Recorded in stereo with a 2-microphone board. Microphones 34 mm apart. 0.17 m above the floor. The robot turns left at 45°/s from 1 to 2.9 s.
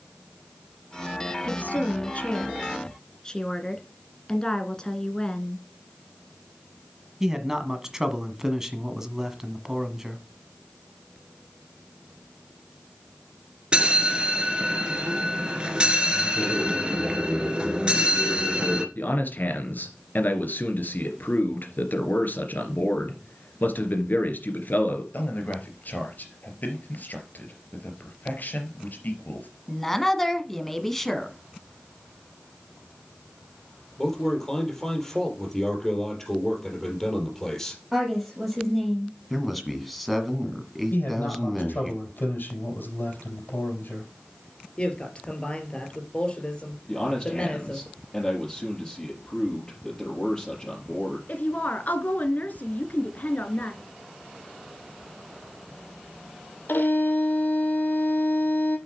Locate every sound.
1.5 s a woman speaking: 95° left, 1.7 m; by 5.7 s 30° left, 1.7 m
7.2 s a man speaking: 15° right (ahead or behind), 1.3 m
13.7 s a bell: 30° right (ahead or behind), 2.0 m
18.9 s a man speaking: 65° left (ahead or behind), 2.5 m
25.1 s a man speaking: 60° left (ahead or behind), 3 m
29.7 s a woman speaking: 10° left (ahead or behind), 1.2 m
34.0 s a man speaking: 15° left (ahead or behind), 4 m
37.9 s a woman speaking: 5° left (ahead or behind), 5 m
39.3 s a man speaking: centre (ahead or behind), 1.7 m
40.9 s a man speaking: 65° left (ahead or behind), 4.5 m
44.8 s a woman speaking: 30° left (ahead or behind), 3.5 m
46.9 s a man speaking: 20° left (ahead or behind), 3.5 m
51.3 s a woman speaking: 55° left (ahead or behind), 2 m
56.7 s a violin: 75° left (ahead or behind), 1.2 m